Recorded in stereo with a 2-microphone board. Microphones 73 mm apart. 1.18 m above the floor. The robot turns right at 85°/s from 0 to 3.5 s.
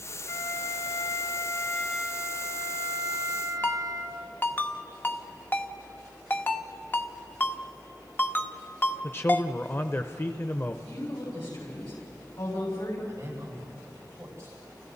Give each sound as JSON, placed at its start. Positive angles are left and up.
{"t": 0.3, "sound": "a flute", "azimuth_deg": 35, "distance_m": 0.8}
{"t": 3.6, "sound": "a ringtone", "side_deg": 25, "distance_m": 0.9}
{"t": 9.0, "sound": "a man speaking", "side_deg": 30, "distance_m": 0.7}
{"t": 10.8, "sound": "a woman speaking", "side_deg": 90, "distance_m": 6.5}
{"t": 13.1, "sound": "a man speaking", "side_deg": -35, "distance_m": 5.0}